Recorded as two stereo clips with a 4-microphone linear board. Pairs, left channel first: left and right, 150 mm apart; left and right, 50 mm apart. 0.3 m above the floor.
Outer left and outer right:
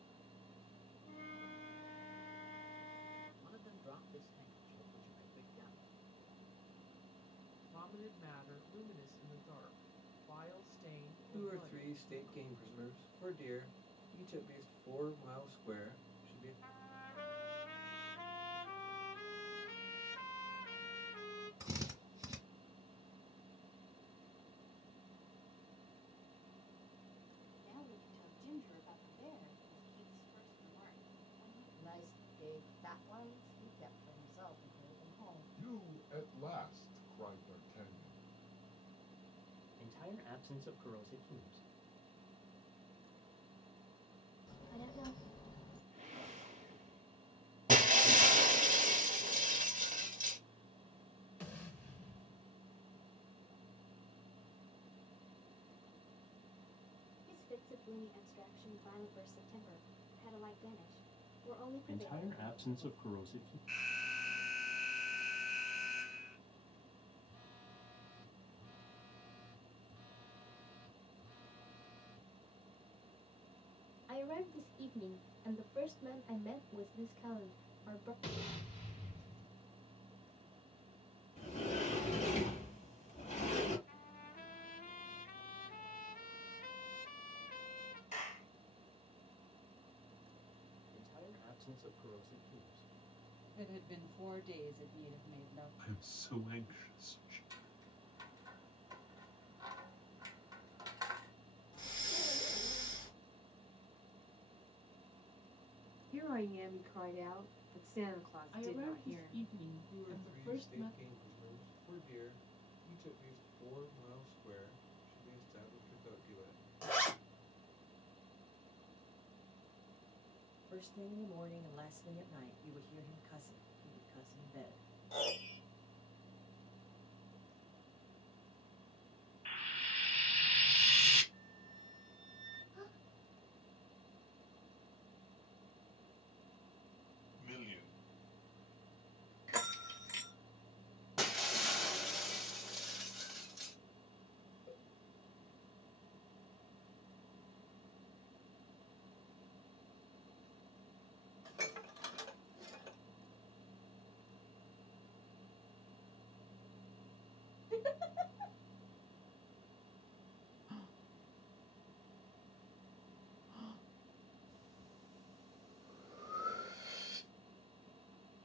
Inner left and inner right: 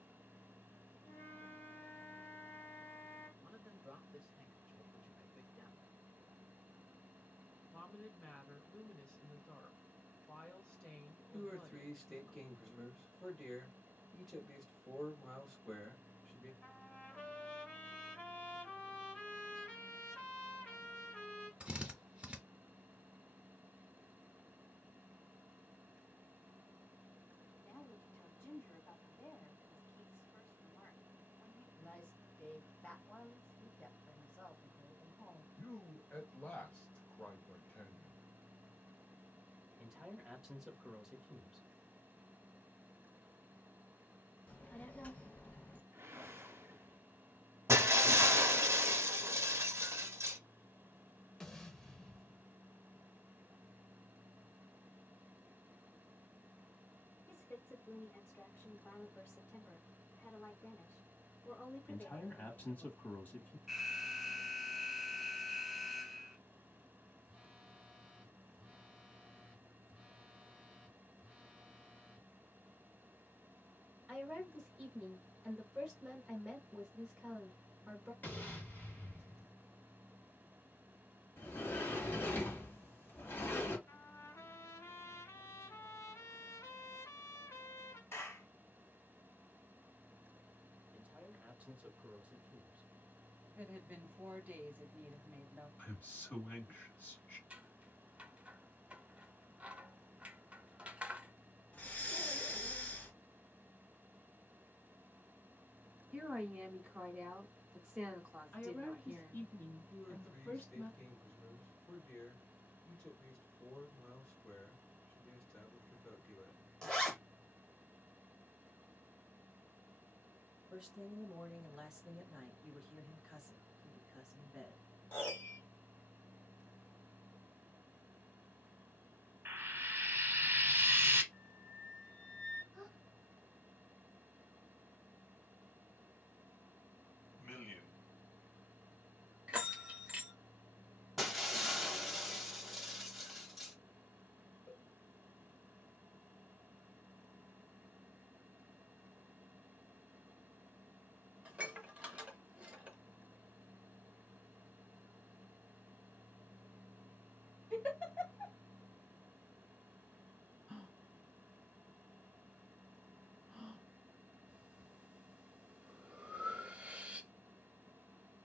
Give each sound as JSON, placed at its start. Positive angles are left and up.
{"t": 1.0, "sound": "a flute", "side_deg": 50, "distance_m": 1.9}
{"t": 3.4, "sound": "a man speaking", "side_deg": -20, "distance_m": 1.3}
{"t": 7.7, "sound": "a woman speaking", "side_deg": 20, "distance_m": 0.9}
{"t": 11.3, "sound": "a man speaking", "side_deg": 5, "distance_m": 1.2}
{"t": 16.6, "sound": "a trumpet", "side_deg": 20, "distance_m": 1.4}
{"t": 21.6, "sound": "a drill", "side_deg": -25, "distance_m": 0.9}
{"t": 27.6, "sound": "a woman speaking", "side_deg": 50, "distance_m": 1.9}
{"t": 31.8, "sound": "a woman speaking", "side_deg": 25, "distance_m": 1.2}
{"t": 35.5, "sound": "a man speaking", "side_deg": 30, "distance_m": 0.9}
{"t": 39.8, "sound": "a man speaking", "side_deg": -10, "distance_m": 1.1}
{"t": 44.5, "sound": "a child speaking", "side_deg": 30, "distance_m": 0.5}
{"t": 45.9, "sound": "a whoosh", "side_deg": -55, "distance_m": 0.8}
{"t": 47.7, "sound": "breaking glass", "side_deg": -65, "distance_m": 0.7}
{"t": 51.4, "sound": "an explosion", "side_deg": 15, "distance_m": 0.8}
{"t": 57.3, "sound": "a woman speaking", "side_deg": 30, "distance_m": 1.5}
{"t": 61.9, "sound": "a man speaking", "side_deg": 35, "distance_m": 1.7}
{"t": 63.7, "sound": "an alarm", "side_deg": 0, "distance_m": 0.6}
{"t": 67.2, "sound": "a phone buzzing", "side_deg": -10, "distance_m": 1.5}
{"t": 74.1, "sound": "a woman speaking", "side_deg": -5, "distance_m": 1.1}
{"t": 78.2, "sound": "an explosion", "side_deg": 40, "distance_m": 1.9}
{"t": 81.4, "sound": "a sliding door", "side_deg": 55, "distance_m": 1.3}
{"t": 83.9, "sound": "a trumpet", "side_deg": 75, "distance_m": 0.7}
{"t": 88.1, "sound": "a clap", "side_deg": 60, "distance_m": 1.6}
{"t": 90.9, "sound": "a man speaking", "side_deg": -30, "distance_m": 0.9}
{"t": 93.5, "sound": "a woman speaking", "side_deg": -35, "distance_m": 1.1}
{"t": 95.8, "sound": "a man speaking", "side_deg": 35, "distance_m": 2.0}
{"t": 97.5, "sound": "scissors", "side_deg": -25, "distance_m": 0.6}
{"t": 101.7, "sound": "breathing", "side_deg": 35, "distance_m": 1.0}
{"t": 106.1, "sound": "a woman speaking", "side_deg": -20, "distance_m": 1.0}
{"t": 108.5, "sound": "a woman speaking", "side_deg": 40, "distance_m": 2.0}
{"t": 109.9, "sound": "a man speaking", "side_deg": 20, "distance_m": 1.3}
{"t": 116.8, "sound": "a zipper", "side_deg": 15, "distance_m": 1.5}
{"t": 120.7, "sound": "a woman speaking", "side_deg": -15, "distance_m": 1.5}
{"t": 125.1, "sound": "a piano", "side_deg": 45, "distance_m": 1.9}
{"t": 129.4, "sound": "frying", "side_deg": -50, "distance_m": 0.9}
{"t": 131.3, "sound": "a flute", "side_deg": 40, "distance_m": 1.8}
{"t": 132.7, "sound": "a gasp", "side_deg": 0, "distance_m": 1.3}
{"t": 137.4, "sound": "a man speaking", "side_deg": 35, "distance_m": 1.7}
{"t": 139.5, "sound": "a bell", "side_deg": -25, "distance_m": 0.9}
{"t": 141.2, "sound": "breaking glass", "side_deg": 0, "distance_m": 0.8}
{"t": 144.7, "sound": "a cowbell", "side_deg": 30, "distance_m": 0.6}
{"t": 151.4, "sound": "dishes clattering", "side_deg": -25, "distance_m": 0.9}
{"t": 157.7, "sound": "a giggle", "side_deg": 30, "distance_m": 1.5}
{"t": 160.7, "sound": "a gasp", "side_deg": -5, "distance_m": 1.7}
{"t": 164.5, "sound": "breathing", "side_deg": -25, "distance_m": 0.6}